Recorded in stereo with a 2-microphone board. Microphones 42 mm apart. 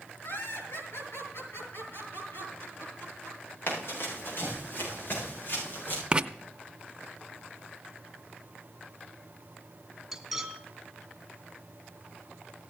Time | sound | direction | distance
0.2 | laughter | 85° left | 5.5 m
3.7 | running footsteps | 65° left (ahead or behind) | 7.5 m
6.1 | writing | 25° right (ahead or behind) | 0.6 m
10.1 | cutlery clinking | 5° right (ahead or behind) | 2.5 m